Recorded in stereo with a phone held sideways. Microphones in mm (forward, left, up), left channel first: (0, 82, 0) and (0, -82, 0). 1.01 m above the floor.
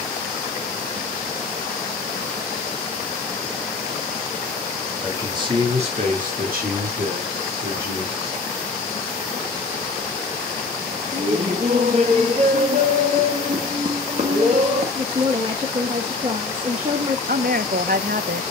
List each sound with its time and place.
5.0 s a man speaking: 20° right (ahead or behind), 2.5 m; by 8.2 s 80° right, 4.5 m
11.1 s laughter: 45° right (ahead or behind), 1.7 m
14.9 s a woman speaking: 40° right (ahead or behind), 1.1 m
17.3 s a woman speaking: 65° right (ahead or behind), 0.7 m